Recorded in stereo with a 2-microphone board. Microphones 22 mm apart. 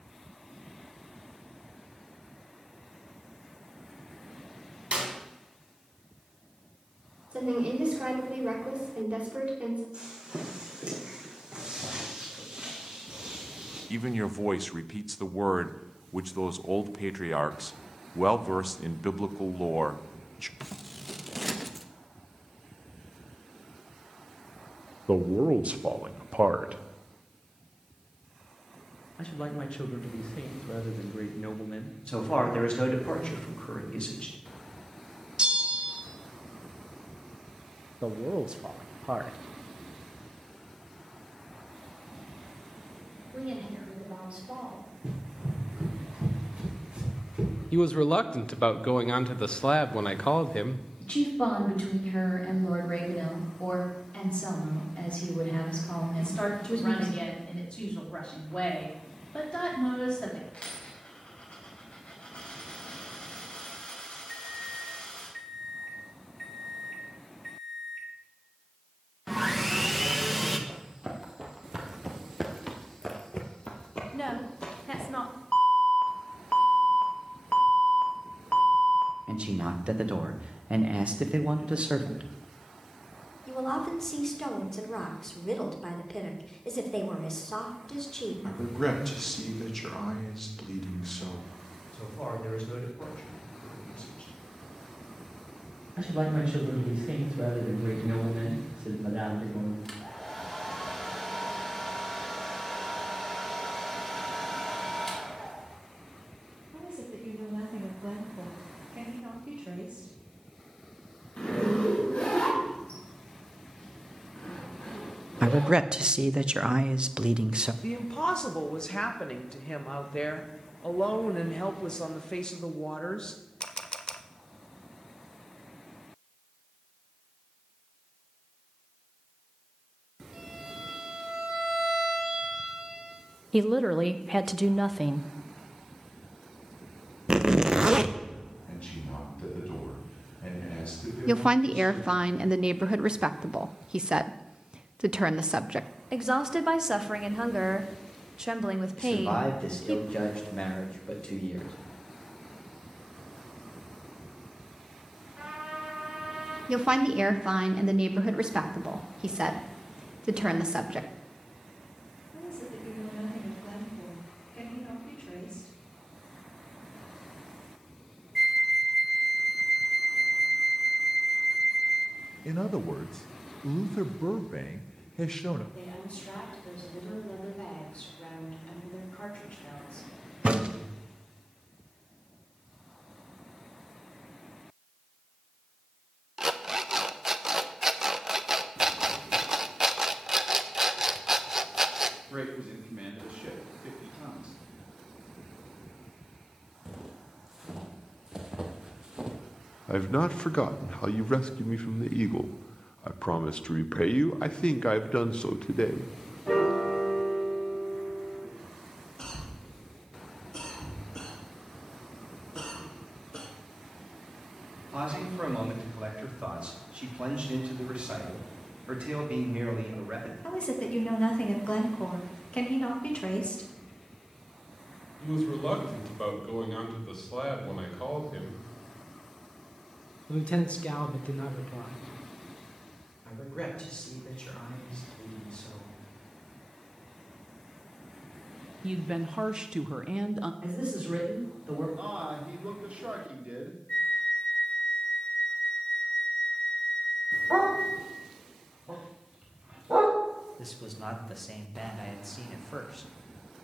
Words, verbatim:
Something indescribably reckless and desperate and... Even your voice repeats the word which those old patriarchs, well versed in biblical lore, the world's falling apart. I should like my children to be saints rather than great noblemen. So far, there is no departure from current usage. The world's falling apart. We inherited Bob's fall. He was reluctant about going onto the slab when I called him. The chief bond between her and Lord Ravenel, or Anselmo, as he would have us call him, had started to run again in its usual rushing way. But Dot noticed that the No, that's not. And she knocked at the door and asked if they wanted a servant. You will often see stones and rocks riddled by the pittock as if they were as soft as cheese. I regret to see that your eye is bleeding so. So far, there is no departure. I should like my children to be saints rather than great noblemen, said Madame de Beaumont. How is it that you know nothing of Glencore? Can he not be traced? I regret to see that your eye is bleeding so. The impossible was happening to him out there, alone and helpless on the face of the waters. He literally had to do nothing. And she knocked at the door and asked if You'll find the air fine and the neighborhood respectable, he said, to turn the subject. Exhausted by suffering and hunger, trembling with pain, survived this he... ill-judged marriage but two years. You'll find the air fine and the neighborhood respectable, he said, to turn the subject. What is it that you know nothing of Glencore? Can he not be traced? In other words, Luther Burbank has shown up. They unstrapped those little leather bags round under their cartridge belts. Drake was in command of the ship, fifty tons. I've not forgotten how you rescued me from the Eagle. I promise to repay you. I think I've done so today. Pausing for a moment to collect her thoughts, she plunged into the recital, her tale being merely a rapid. How is it that you know nothing of Glencore? Can he not be traced? He was reluctant about going onto the slab when I called him. The lieutenant scowled but did not reply. I regret to see that your eye is bleeding so. He'd been harsh to her and... Un- As this is written, the word... Ah, he looked a shark, he did. This was not the same band I had seen at first.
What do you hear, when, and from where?
4.9 s a clap: 75° right (ahead or behind), 4 m
7.3 s a woman speaking: 85° right, 5.5 m
9.9 s footsteps: 65° right (ahead or behind), 6 m; by 13.8 s 45° right (ahead or behind), 7.5 m
13.9 s a man speaking: centre (ahead or behind), 0.6 m
20.6 s scissors: centre (ahead or behind), 1.0 m
25.1 s a man speaking: 80° right, 0.8 m
29.2 s a man speaking: 50° left (ahead or behind), 1.8 m
32.1 s a man speaking: 60° left (ahead or behind), 2.5 m
35.4 s a bell: 60° right (ahead or behind), 2 m
38.0 s a man speaking: 45° right (ahead or behind), 0.6 m
43.3 s a woman speaking: 90° right, 6.5 m
45.0 s running footsteps: 60° right (ahead or behind), 6 m; by 47.5 s 75° right (ahead or behind), 7.5 m
47.7 s a man speaking: 55° left (ahead or behind), 0.7 m
51.0 s a woman speaking: 75° left (ahead or behind), 4 m
56.2 s a woman speaking: 55° left (ahead or behind), 4.5 m
60.5 s a dropped coin: 80° left, 5.5 m
64.3 s a microwave: 10° right (ahead or behind), 2.5 m
69.3 s sawing: centre (ahead or behind), 1.5 m
70.7 s running footsteps: 40° right (ahead or behind), 3.5 m; by 75.1 s 60° left (ahead or behind), 4 m
74.1 s a woman speaking: 20° left (ahead or behind), 1.4 m
75.5 s an alarm: 70° left (ahead or behind), 2 m
79.3 s a man speaking: 65° right (ahead or behind), 1.5 m
83.5 s a woman speaking: 25° left (ahead or behind), 2.5 m
88.4 s a man speaking: 10° left (ahead or behind), 2.5 m
91.9 s a man speaking: 75° left (ahead or behind), 4 m
96.0 s a man speaking: 60° right (ahead or behind), 6.5 m
99.8 s a hair dryer: 15° left (ahead or behind), 3 m
106.7 s a woman speaking: 80° right, 1.9 m
111.4 s a zipper: 75° left (ahead or behind), 6.5 m
115.4 s a man speaking: 45° right (ahead or behind), 0.6 m
117.8 s a woman speaking: 35° left (ahead or behind), 1.6 m
123.6 s a camera shutter: 50° left (ahead or behind), 0.8 m
130.3 s a violin: 40° right (ahead or behind), 4 m
133.5 s a woman speaking: 5° left (ahead or behind), 0.8 m
137.3 s a zipper: 35° right (ahead or behind), 0.7 m
138.7 s a man speaking: 85° left, 7 m
141.3 s a woman speaking: 40° right (ahead or behind), 0.6 m
146.1 s a woman speaking: 30° right (ahead or behind), 1.0 m
149.0 s a man speaking: 60° left (ahead or behind), 2.5 m
155.4 s a trumpet: 55° right (ahead or behind), 6 m
156.7 s a woman speaking: 40° right (ahead or behind), 1.4 m
162.3 s a woman speaking: 80° left, 6 m
168.3 s a flute: 10° right (ahead or behind), 1.0 m
172.4 s a man speaking: 20° left (ahead or behind), 0.6 m
175.7 s a woman speaking: 85° left, 5 m
180.4 s a crack: 60° right (ahead or behind), 1.1 m
186.4 s an alarm clock: 20° right (ahead or behind), 0.8 m
192.3 s a man speaking: 80° right, 2.5 m
196.8 s footsteps: 20° right (ahead or behind), 4 m; by 199.4 s 40° right (ahead or behind), 2 m
199.9 s a man speaking: 55° left (ahead or behind), 0.8 m
206.5 s a piano: 20° left (ahead or behind), 2.5 m
209.2 s a cough: 35° left (ahead or behind), 2.5 m
214.9 s a man speaking: 70° right (ahead or behind), 3.5 m
220.4 s a woman speaking: 65° left (ahead or behind), 2.5 m
225.2 s a man speaking: 15° left (ahead or behind), 3 m
230.3 s a man speaking: 80° left, 1.2 m
233.2 s a man speaking: 60° left (ahead or behind), 4.5 m
238.8 s a woman speaking: 35° right (ahead or behind), 0.8 m
240.6 s a man speaking: 85° right, 6 m
242.0 s a man speaking: 75° right (ahead or behind), 3 m
243.9 s a flute: 85° left, 2.5 m
247.5 s a dog barking: 60° right (ahead or behind), 4 m
250.6 s a man speaking: 5° left (ahead or behind), 2 m